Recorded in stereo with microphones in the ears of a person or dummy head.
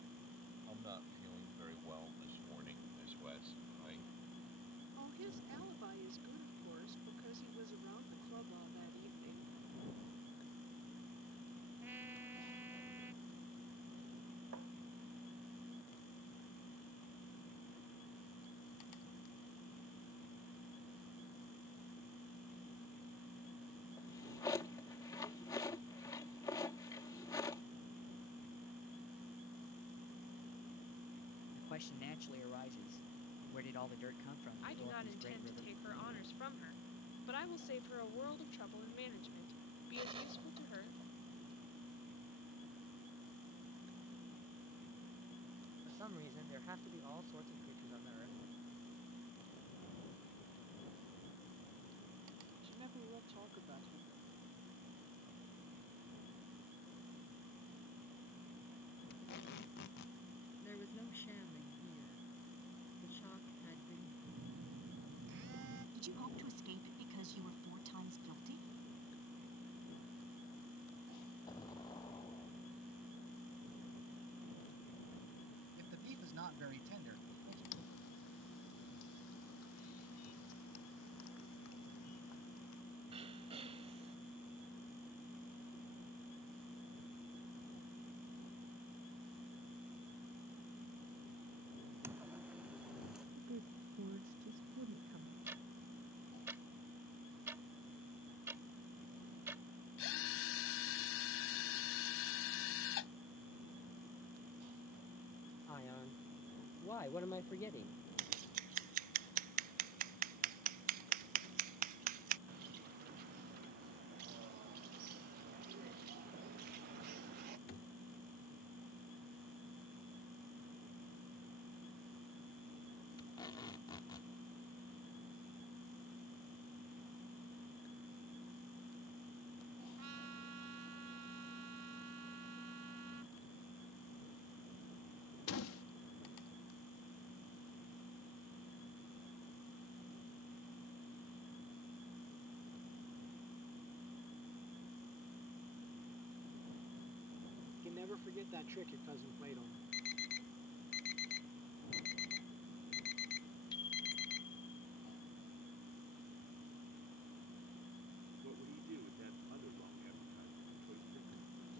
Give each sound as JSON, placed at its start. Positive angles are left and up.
{"t": 0.7, "sound": "a man speaking", "side_deg": -20}
{"t": 5.0, "sound": "a woman speaking", "side_deg": -80}
{"t": 11.8, "sound": "a trumpet", "side_deg": -10}
{"t": 14.5, "sound": "tapping", "side_deg": -80}
{"t": 24.0, "sound": "a drawer", "side_deg": 20}
{"t": 31.6, "sound": "a man speaking", "side_deg": 40}
{"t": 34.6, "sound": "a woman speaking", "side_deg": 60}
{"t": 39.9, "sound": "a gunshot", "side_deg": -30}
{"t": 45.9, "sound": "a man speaking", "side_deg": -25}
{"t": 52.6, "sound": "a woman speaking", "side_deg": -35}
{"t": 59.1, "sound": "tape being pulled", "side_deg": 50}
{"t": 60.6, "sound": "a woman speaking", "side_deg": 15}
{"t": 64.2, "sound": "a phone buzzing", "side_deg": -65}
{"t": 66.0, "sound": "a woman speaking", "side_deg": -85}
{"t": 71.5, "sound": "an explosion", "side_deg": 20}
{"t": 75.8, "sound": "a man speaking", "side_deg": -70}
{"t": 77.7, "sound": "footsteps", "side_deg": 65}
{"t": 83.1, "sound": "throat clearing", "side_deg": -30}
{"t": 92.0, "sound": "footsteps", "side_deg": -15}
{"t": 93.4, "sound": "a woman speaking", "side_deg": -65}
{"t": 95.5, "sound": "ticking", "side_deg": -15}
{"t": 100.0, "sound": "a drill", "side_deg": 75}
{"t": 105.7, "sound": "a man speaking", "side_deg": 15}
{"t": 108.2, "sound": "scissors", "side_deg": -45}
{"t": 112.5, "sound": "a bird", "side_deg": -50}
{"t": 117.7, "sound": "a thud", "side_deg": 45}
{"t": 123.2, "sound": "tape being pulled", "side_deg": 15}
{"t": 130.0, "sound": "a trumpet", "side_deg": -85}
{"t": 135.5, "sound": "a door slam", "side_deg": 85}
{"t": 147.8, "sound": "a man speaking", "side_deg": -15}
{"t": 149.9, "sound": "an alarm", "side_deg": 55}
{"t": 153.7, "sound": "a bicycle bell", "side_deg": 25}
{"t": 158.4, "sound": "a man speaking", "side_deg": -60}